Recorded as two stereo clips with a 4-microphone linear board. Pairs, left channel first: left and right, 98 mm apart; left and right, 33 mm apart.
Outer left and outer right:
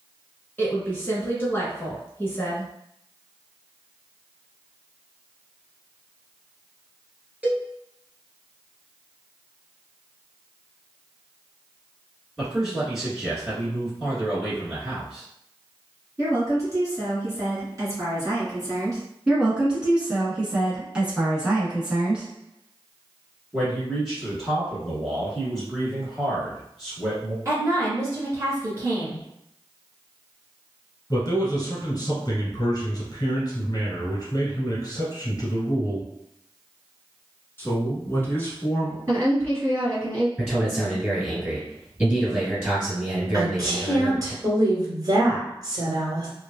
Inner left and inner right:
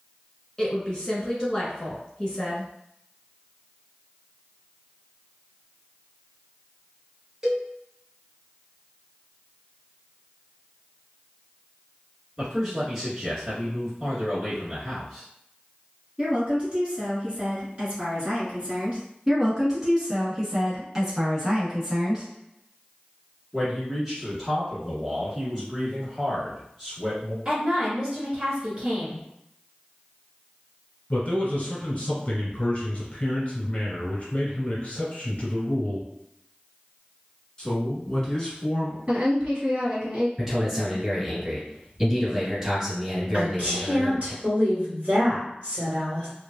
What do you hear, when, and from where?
0.6 s a woman speaking: 25° left (ahead or behind), 1.2 m
7.4 s a cowbell: 15° right (ahead or behind), 1.1 m
12.4 s a man speaking: 5° right (ahead or behind), 1.4 m
16.2 s a woman speaking: 35° right (ahead or behind), 2.0 m
19.3 s a woman speaking: 10° right (ahead or behind), 1.0 m
23.5 s a man speaking: 5° left (ahead or behind), 1.2 m
27.4 s a woman speaking: 25° right (ahead or behind), 1.8 m
31.1 s a man speaking: 40° left (ahead or behind), 1.5 m
37.6 s a man speaking: 25° left (ahead or behind), 1.1 m
39.1 s a woman speaking: 30° right (ahead or behind), 1.9 m
40.4 s a man speaking: centre (ahead or behind), 1.4 m
43.3 s a woman speaking: 40° right (ahead or behind), 1.8 m